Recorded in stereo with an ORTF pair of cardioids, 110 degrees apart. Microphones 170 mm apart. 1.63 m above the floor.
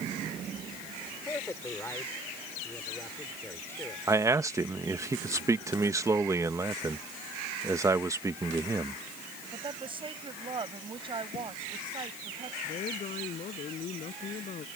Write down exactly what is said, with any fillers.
Perfectly right, he interrupted very still. I asked him if he could speak to me slowly in Latin, as I was speaking to him. But that the sacred love in which I was was sight perpetual. Their dying mother knew nothing about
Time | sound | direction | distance
1.3 | a man speaking | 15° left | ?
4.1 | a man speaking | 20° right | ?
9.5 | a woman speaking | 30° right | ?
12.6 | a woman speaking | 45° left | ?